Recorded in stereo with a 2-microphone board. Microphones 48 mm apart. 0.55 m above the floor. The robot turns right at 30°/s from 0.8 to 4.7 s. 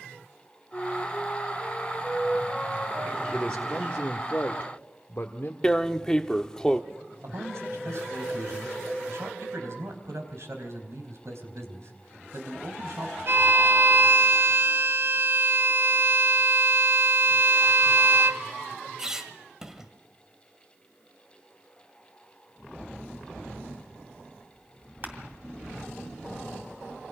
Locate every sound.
0.7 s a flute: 145° left, 4 m; by 3.2 s 140° right, 4 m
3.3 s a man speaking: 20° left, 1.4 m; by 5.5 s 60° left, 1.4 m
5.6 s tearing paper: 15° left (ahead or behind), 0.9 m
7.2 s a man speaking: 65° right (ahead or behind), 4.5 m
13.3 s a violin: 55° right (ahead or behind), 0.5 m
19.0 s a squeak: 10° right (ahead or behind), 1.9 m
25.0 s crushing: 35° right (ahead or behind), 3 m